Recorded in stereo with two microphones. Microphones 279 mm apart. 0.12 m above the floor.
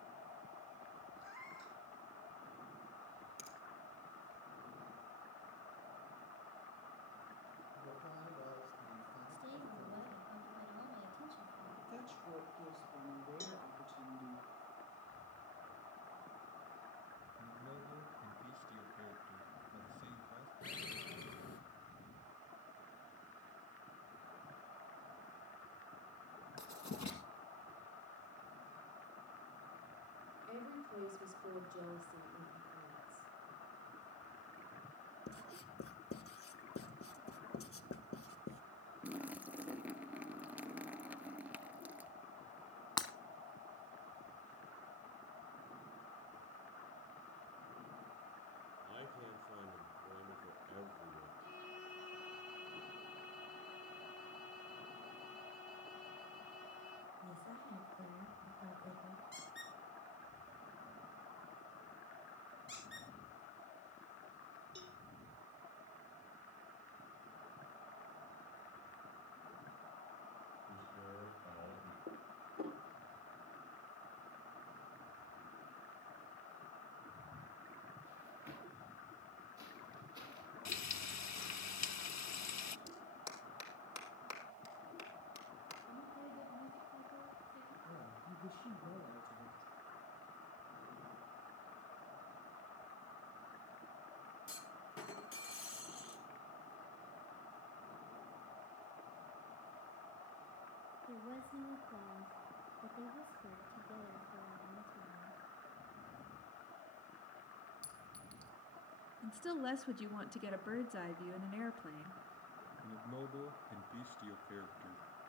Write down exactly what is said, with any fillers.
Reply was the Steve, what? I occupied all my attention for you. That's what gives one their opportunity. You never increased your character at the same price. Every place was full of jealousy and complaints. I can't find employment for everyone. Yes, I have, Claire. I thought Edward. Did she realize it? There was no applause, but they whispered together for a long time. And still less would you want to get a bird's eye view in an airplane. An ignoble and bestial character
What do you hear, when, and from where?
1.2 s a cat meowing: 70° left (ahead or behind), 3 m
3.4 s a finger snap: 20° left (ahead or behind), 2.5 m
7.8 s a man speaking: 35° left (ahead or behind), 6.5 m
9.3 s a woman speaking: 40° right (ahead or behind), 4.5 m
11.9 s a woman speaking: centre (ahead or behind), 4 m
13.4 s a cowbell: 10° left (ahead or behind), 1.0 m
17.4 s a man speaking: 25° right (ahead or behind), 1.8 m
20.6 s a bird: 60° left (ahead or behind), 2.5 m
26.6 s writing: 70° left (ahead or behind), 3.5 m
30.5 s a woman speaking: 30° right (ahead or behind), 6.5 m
35.3 s writing: 55° left (ahead or behind), 0.8 m
39.0 s a splash: 5° right (ahead or behind), 0.7 m
43.0 s breaking glass: 15° left (ahead or behind), 1.3 m
48.8 s a man speaking: 20° right (ahead or behind), 1.8 m
51.4 s a violin: 55° left (ahead or behind), 7.5 m
57.2 s a woman speaking: 45° left (ahead or behind), 8 m
59.3 s a squeak: 40° left (ahead or behind), 5 m
64.8 s a cowbell: 40° right (ahead or behind), 2.5 m
70.7 s a man speaking: 10° left (ahead or behind), 9.5 m
72.1 s dishes clattering: 35° right (ahead or behind), 5.5 m
77.1 s footsteps: 5° right (ahead or behind), 9.5 m; by 81.7 s 20° right (ahead or behind), 7.5 m
80.7 s frying: 70° left (ahead or behind), 0.5 m
82.9 s a clap: 70° left (ahead or behind), 3.5 m
85.9 s a woman speaking: 40° left (ahead or behind), 3.5 m
87.8 s a woman speaking: 35° left (ahead or behind), 4 m
94.5 s a clunk: 50° left (ahead or behind), 2 m
101.1 s a woman speaking: 5° left (ahead or behind), 2.5 m
107.8 s a clink: 5° left (ahead or behind), 1.4 m
109.2 s a woman speaking: centre (ahead or behind), 1.3 m
112.8 s a man speaking: 5° left (ahead or behind), 1.4 m